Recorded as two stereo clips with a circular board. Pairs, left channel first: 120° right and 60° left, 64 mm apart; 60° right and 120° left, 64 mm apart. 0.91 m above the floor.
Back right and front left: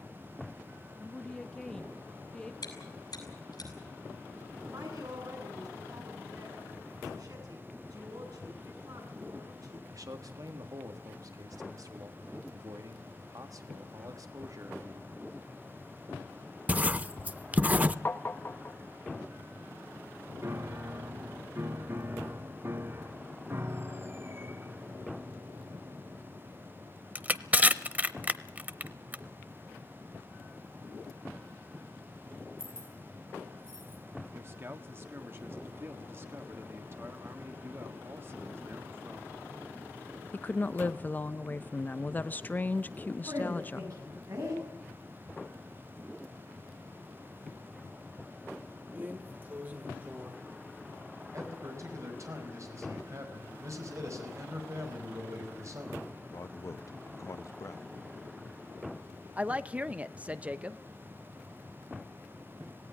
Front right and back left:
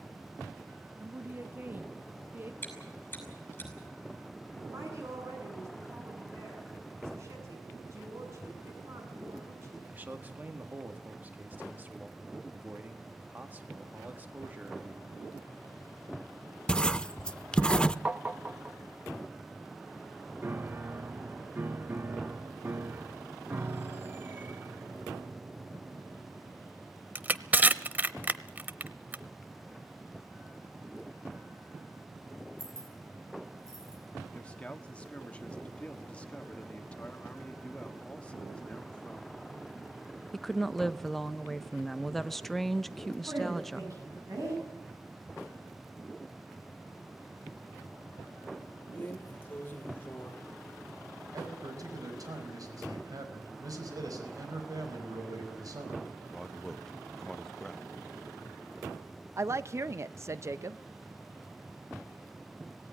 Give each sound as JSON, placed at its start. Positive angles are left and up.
{"t": 1.0, "sound": "a woman speaking", "azimuth_deg": 165, "distance_m": 0.7}
{"t": 2.6, "sound": "chewing", "azimuth_deg": -120, "distance_m": 6.5}
{"t": 4.7, "sound": "a woman speaking", "azimuth_deg": 80, "distance_m": 7.5}
{"t": 9.9, "sound": "a man speaking", "azimuth_deg": 60, "distance_m": 1.9}
{"t": 16.7, "sound": "writing", "azimuth_deg": 10, "distance_m": 0.6}
{"t": 18.1, "sound": "tapping", "azimuth_deg": -175, "distance_m": 0.8}
{"t": 20.4, "sound": "a piano", "azimuth_deg": 80, "distance_m": 0.6}
{"t": 27.1, "sound": "crushing", "azimuth_deg": 90, "distance_m": 0.7}
{"t": 32.6, "sound": "keys jangling", "azimuth_deg": 160, "distance_m": 6.0}
{"t": 34.3, "sound": "a man speaking", "azimuth_deg": 10, "distance_m": 1.5}
{"t": 40.3, "sound": "a woman speaking", "azimuth_deg": -145, "distance_m": 0.7}
{"t": 43.3, "sound": "a woman speaking", "azimuth_deg": 90, "distance_m": 8.5}
{"t": 49.0, "sound": "a drawer", "azimuth_deg": 0, "distance_m": 1.5}
{"t": 51.3, "sound": "a man speaking", "azimuth_deg": 95, "distance_m": 5.0}
{"t": 56.3, "sound": "a man speaking", "azimuth_deg": -145, "distance_m": 0.6}
{"t": 59.4, "sound": "a woman speaking", "azimuth_deg": 120, "distance_m": 0.8}